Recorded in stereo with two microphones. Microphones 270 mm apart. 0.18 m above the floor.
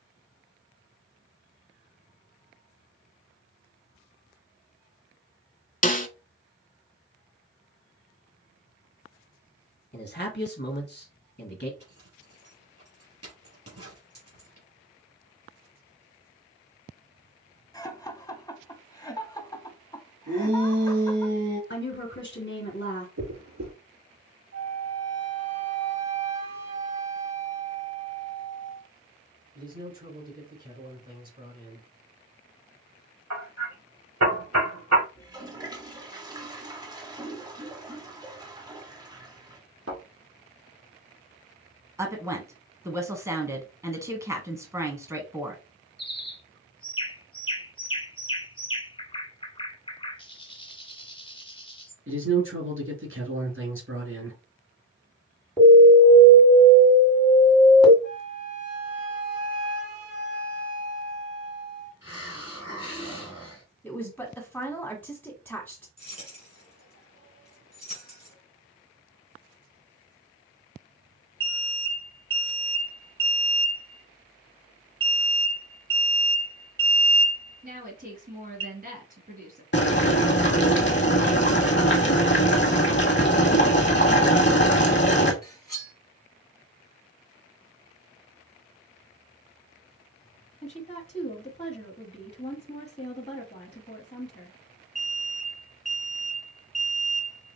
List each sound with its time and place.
5.8 s a snare drum: 30° left (ahead or behind), 0.6 m
9.9 s a man speaking: 40° left (ahead or behind), 1.3 m
11.8 s a zipper: 60° right (ahead or behind), 3 m
17.7 s laughter: 15° left (ahead or behind), 1.0 m
20.3 s a shout: 60° right (ahead or behind), 3 m
21.7 s a woman speaking: 45° left (ahead or behind), 2 m
23.2 s a dropped coin: 80° right, 3.5 m
24.5 s a flute: 70° right (ahead or behind), 3.5 m
29.6 s a man speaking: 35° right (ahead or behind), 1.6 m
33.3 s hammering: 80° right, 3 m
35.1 s a toilet flushing: 15° right (ahead or behind), 1.3 m
39.9 s a thud: 60° right (ahead or behind), 2.5 m
42.0 s a woman speaking: 10° right (ahead or behind), 1.3 m
46.0 s a bird: 20° left (ahead or behind), 0.6 m
52.1 s a man speaking: 50° right (ahead or behind), 2.5 m
55.6 s an alarm: 15° left (ahead or behind), 1.8 m
58.0 s a flute: 65° right (ahead or behind), 2 m
62.0 s a hiss: 50° left (ahead or behind), 1.7 m
63.8 s a woman speaking: 5° left (ahead or behind), 1.0 m
66.0 s keys jangling: 65° right (ahead or behind), 3.5 m
71.4 s an alarm: 15° right (ahead or behind), 1.3 m
77.6 s a woman speaking: 35° right (ahead or behind), 2 m
79.7 s boiling: 45° left (ahead or behind), 1.3 m
85.4 s cutlery clinking: 60° left (ahead or behind), 1.7 m
90.6 s a woman speaking: 25° left (ahead or behind), 1.1 m
95.0 s an alarm: 25° left (ahead or behind), 1.7 m